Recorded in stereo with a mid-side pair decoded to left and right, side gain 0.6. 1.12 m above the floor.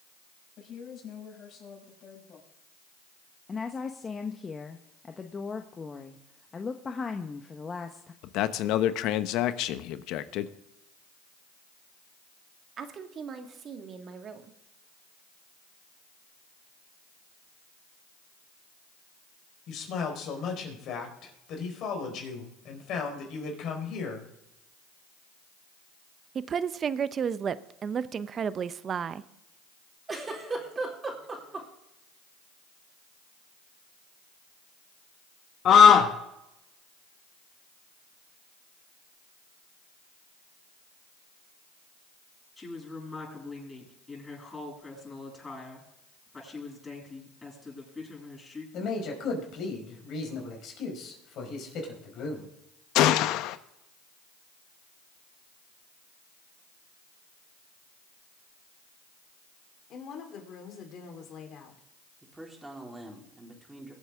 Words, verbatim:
But here is no rehearsal of the third book. And as I stand here at the door of glory, I look behind me for the last time. But that's another transaction, he objected. Ask him if he minds seeing me in my room. You smiled so much, in fact, that he followed you and found that you had come here. He put his finger to his lip and looked incredibly sly. Ah! She was remarkably neat in her whole personal attire, but she was dainty as to the fit of her shoe. The Major could plead reasonable excuse for his fit of the groom. In one of the rooms, the dinner was laid out. He perched on a limb, and between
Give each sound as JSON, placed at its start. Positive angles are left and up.
{"t": 0.6, "sound": "a woman speaking", "azimuth_deg": 45, "distance_m": 6.5}
{"t": 3.5, "sound": "a woman speaking", "azimuth_deg": 25, "distance_m": 1.1}
{"t": 8.2, "sound": "a man speaking", "azimuth_deg": 65, "distance_m": 1.1}
{"t": 12.8, "sound": "a woman speaking", "azimuth_deg": -45, "distance_m": 1.8}
{"t": 19.7, "sound": "a man speaking", "azimuth_deg": 55, "distance_m": 4.5}
{"t": 26.4, "sound": "a woman speaking", "azimuth_deg": -40, "distance_m": 0.7}
{"t": 30.1, "sound": "a giggle", "azimuth_deg": -25, "distance_m": 4.0}
{"t": 35.6, "sound": "a scream", "azimuth_deg": 50, "distance_m": 1.5}
{"t": 42.6, "sound": "a woman speaking", "azimuth_deg": 20, "distance_m": 8.0}
{"t": 48.7, "sound": "a man speaking", "azimuth_deg": 55, "distance_m": 5.0}
{"t": 53.0, "sound": "a gunshot", "azimuth_deg": 65, "distance_m": 0.7}
{"t": 59.9, "sound": "a woman speaking", "azimuth_deg": 50, "distance_m": 3.5}
{"t": 62.2, "sound": "a man speaking", "azimuth_deg": -10, "distance_m": 4.0}